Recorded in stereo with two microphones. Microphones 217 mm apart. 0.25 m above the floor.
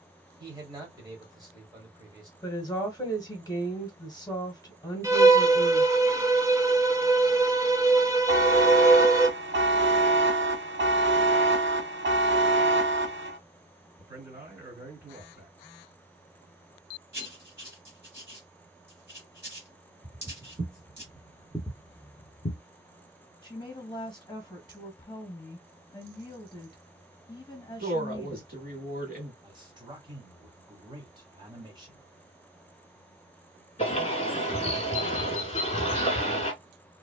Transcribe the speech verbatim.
He had not been able to sleep on the previous. But as often as he gained the soft, unbroken earth, a friend and I are going to walk back. She made a last effort to repel me and yielded, even as Dora she was to reward and I struck in with great animation.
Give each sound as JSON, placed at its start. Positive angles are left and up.
{"t": 0.4, "sound": "a man speaking", "side_deg": -20, "distance_m": 1.4}
{"t": 2.4, "sound": "a woman speaking", "side_deg": 20, "distance_m": 1.4}
{"t": 5.0, "sound": "a violin", "side_deg": -15, "distance_m": 0.6}
{"t": 8.3, "sound": "a buzzer", "side_deg": -65, "distance_m": 0.5}
{"t": 14.0, "sound": "a man speaking", "side_deg": -45, "distance_m": 2.0}
{"t": 17.1, "sound": "writing", "side_deg": -65, "distance_m": 1.4}
{"t": 20.0, "sound": "footsteps", "side_deg": -35, "distance_m": 1.5}
{"t": 23.4, "sound": "a woman speaking", "side_deg": 20, "distance_m": 1.4}
{"t": 27.8, "sound": "a woman speaking", "side_deg": -50, "distance_m": 1.6}
{"t": 29.4, "sound": "a man speaking", "side_deg": -20, "distance_m": 1.1}
{"t": 33.8, "sound": "a bird", "side_deg": 35, "distance_m": 0.8}